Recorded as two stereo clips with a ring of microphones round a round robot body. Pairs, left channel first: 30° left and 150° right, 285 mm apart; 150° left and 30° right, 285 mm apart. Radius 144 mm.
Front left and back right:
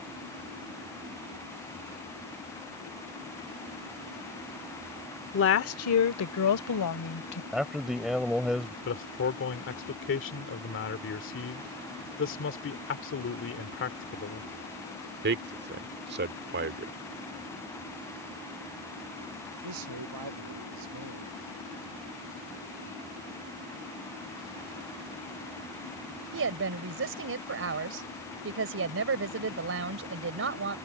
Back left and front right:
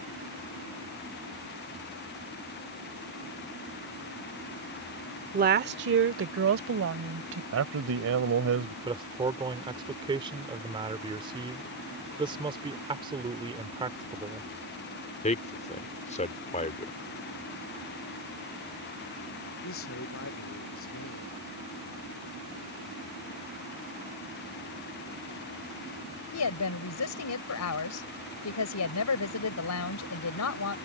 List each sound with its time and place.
5.3 s a woman speaking: 15° left; by 7.4 s 10° left
7.5 s a man speaking: 60° right
8.8 s a man speaking: 35° left
15.2 s a man speaking: 160° right
19.6 s a man speaking: 165° right
26.3 s a woman speaking: 170° left